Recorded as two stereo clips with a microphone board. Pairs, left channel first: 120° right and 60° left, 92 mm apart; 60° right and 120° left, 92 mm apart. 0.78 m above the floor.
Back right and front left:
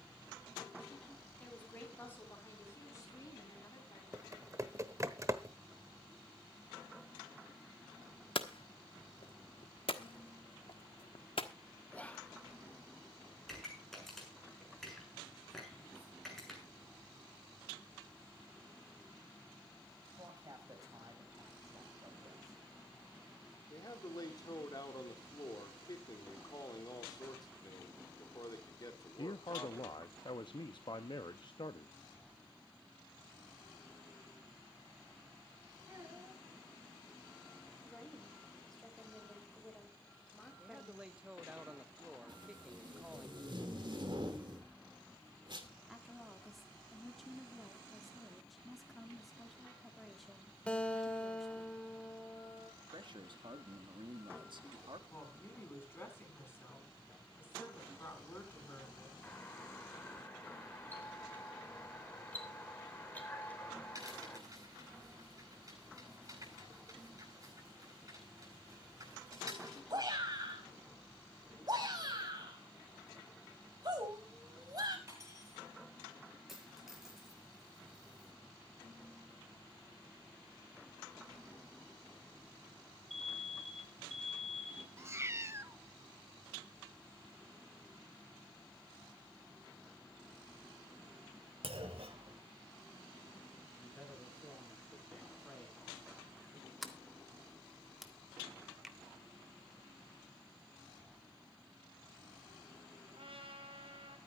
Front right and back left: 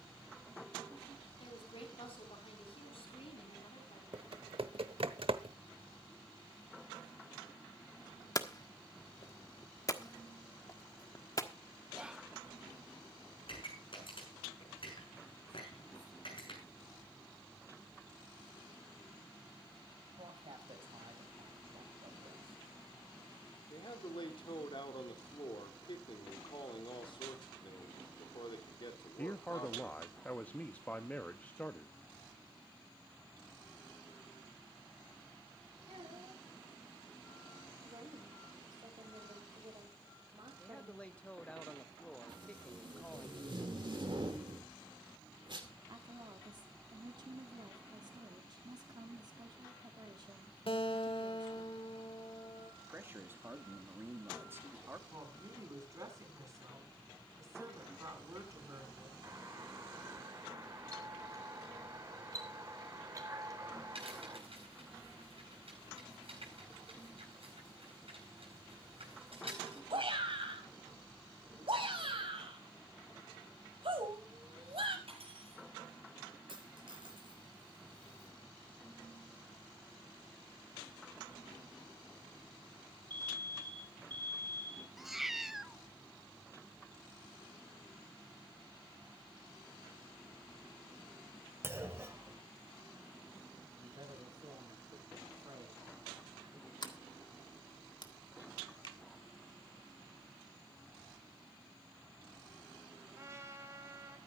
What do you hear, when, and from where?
1.4 s a woman speaking: 45° right, 5.5 m; by 4.0 s 70° right, 5.5 m
4.1 s typing on a keyboard: 115° left, 1.1 m
8.3 s hammering: 110° right, 1.3 m
11.9 s whispering: 175° right, 0.9 m
13.4 s a pop: 35° right, 7 m
20.2 s a man speaking: 110° left, 5.5 m
23.7 s a man speaking: 80° right, 2.5 m
29.2 s a man speaking: 130° right, 0.7 m
35.9 s a child speaking: 120° left, 9 m
37.9 s a woman speaking: 155° left, 4.5 m
40.6 s a man speaking: straight ahead, 0.9 m
42.3 s tape being pulled: 90° left, 2.5 m
45.9 s a woman speaking: 150° left, 2 m
50.7 s a guitar: 40° right, 1.7 m
52.9 s a man speaking: 60° left, 1.6 m
55.1 s a woman speaking: 170° left, 7.5 m
59.2 s a doorbell: 170° left, 3.5 m
64.0 s a crack: 110° left, 9 m
69.9 s a shout: 105° left, 6 m
75.1 s cutlery clinking: 120° left, 9.5 m
76.5 s a dropped coin: 150° left, 6 m
83.1 s an alarm: 150° left, 4 m
85.0 s a cat meowing: 35° left, 0.6 m
91.6 s a clunk: 55° left, 1.9 m
93.8 s a man speaking: 155° left, 8 m
96.8 s a sliding door: 30° right, 1.8 m
98.8 s a finger snap: 25° right, 2.5 m
103.1 s a trumpet: 60° left, 2.5 m